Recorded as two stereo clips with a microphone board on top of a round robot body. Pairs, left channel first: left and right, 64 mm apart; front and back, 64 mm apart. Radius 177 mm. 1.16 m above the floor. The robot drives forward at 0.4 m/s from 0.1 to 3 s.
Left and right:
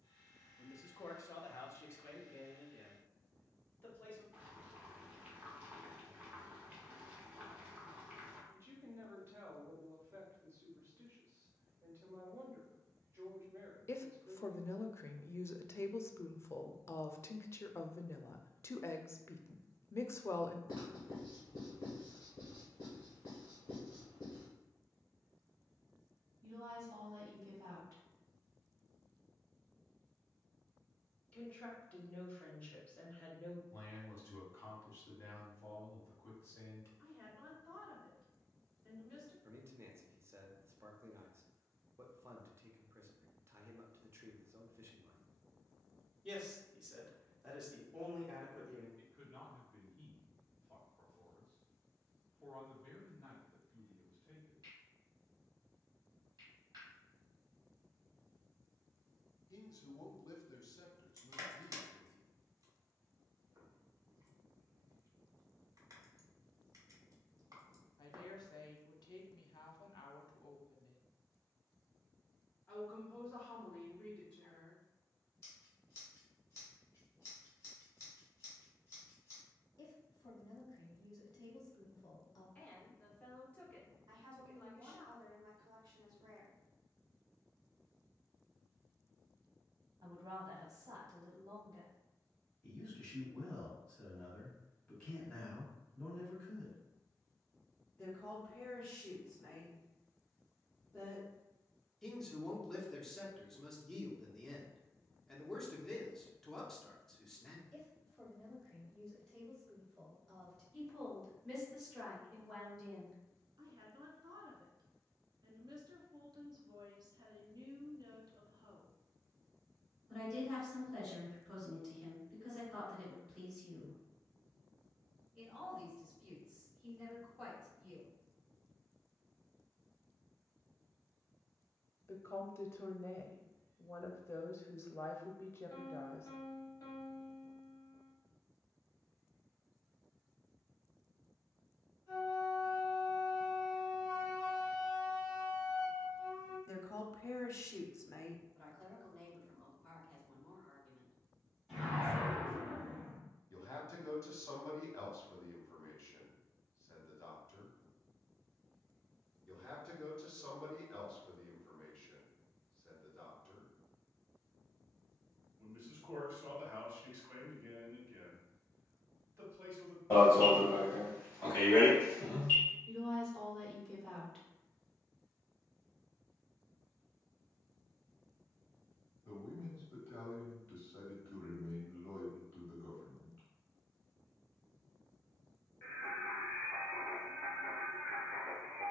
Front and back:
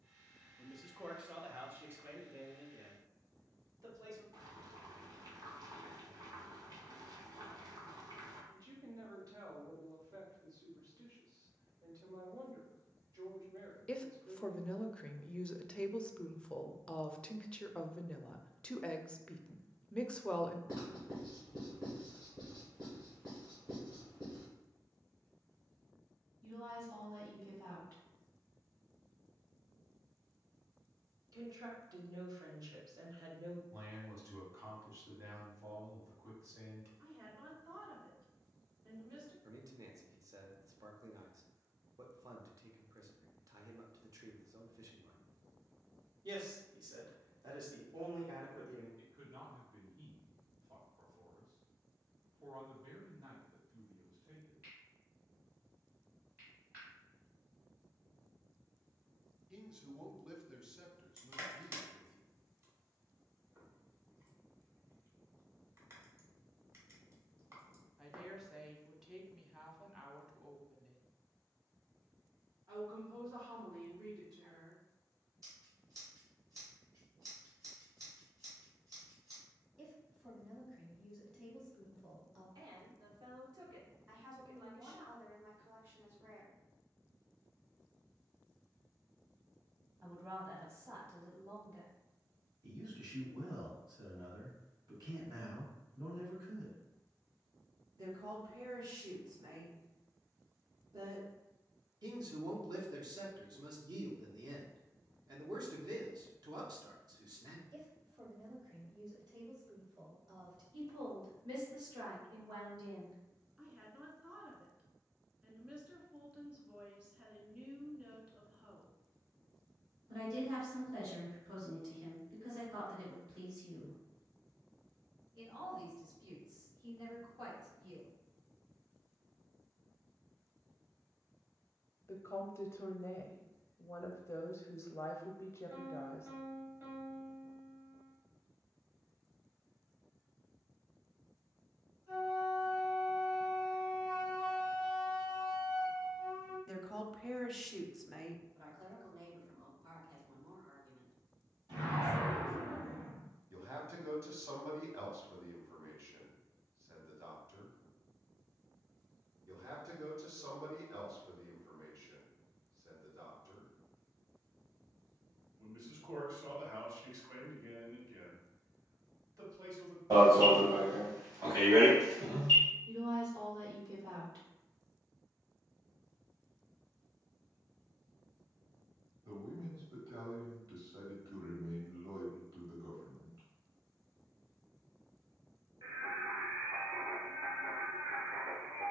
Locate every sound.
0.6 s a man speaking: 85° left, 0.8 m; by 4.2 s 150° left, 1.2 m
4.3 s boiling: 160° right, 0.8 m
8.5 s a woman speaking: 145° right, 0.9 m
13.9 s a woman speaking: 70° left, 0.5 m
20.7 s writing: 120° left, 0.9 m
26.4 s a woman speaking: 135° right, 1.2 m
31.3 s a woman speaking: 155° left, 0.9 m
33.7 s a man speaking: 135° left, 1.3 m
37.0 s a woman speaking: 175° right, 1.6 m
39.4 s a man speaking: 145° right, 0.5 m
46.2 s a man speaking: 170° right, 1.1 m
49.0 s a man speaking: 155° left, 1.4 m
54.6 s cutlery clinking: 115° right, 0.7 m
59.5 s a man speaking: 100° left, 0.6 m
61.2 s crushing: 130° right, 1.0 m
68.0 s a woman speaking: 100° left, 0.5 m
72.7 s a woman speaking: 165° left, 0.9 m
75.4 s scissors: 140° left, 0.8 m
79.8 s a woman speaking: 115° left, 0.8 m
82.5 s a woman speaking: 160° left, 0.7 m
84.1 s a woman speaking: 115° right, 0.9 m
90.0 s a woman speaking: 125° right, 1.2 m
92.6 s a man speaking: 165° left, 1.7 m
98.0 s a woman speaking: 165° left, 1.1 m
102.0 s a man speaking: 175° left, 0.8 m
107.7 s a woman speaking: 175° left, 1.5 m
110.7 s a woman speaking: straight behind, 1.8 m
113.6 s a woman speaking: 105° right, 0.9 m
120.1 s a woman speaking: 175° right, 1.9 m
125.3 s a woman speaking: straight behind, 1.6 m
132.1 s a woman speaking: 45° left, 0.5 m
135.7 s a piano: 130° left, 0.8 m
142.1 s a flute: 165° right, 1.4 m
146.7 s a woman speaking: 95° left, 0.7 m
148.6 s a woman speaking: 165° left, 1.5 m
151.7 s a whoosh: straight behind, 1.9 m
153.5 s a man speaking: 135° left, 1.1 m
159.5 s a man speaking: 165° left, 1.1 m
165.6 s a man speaking: 150° right, 1.4 m
170.1 s an alarm: 145° left, 1.6 m
172.9 s a woman speaking: 175° left, 1.7 m
179.2 s a man speaking: 150° left, 1.5 m
185.8 s singing: 150° left, 0.6 m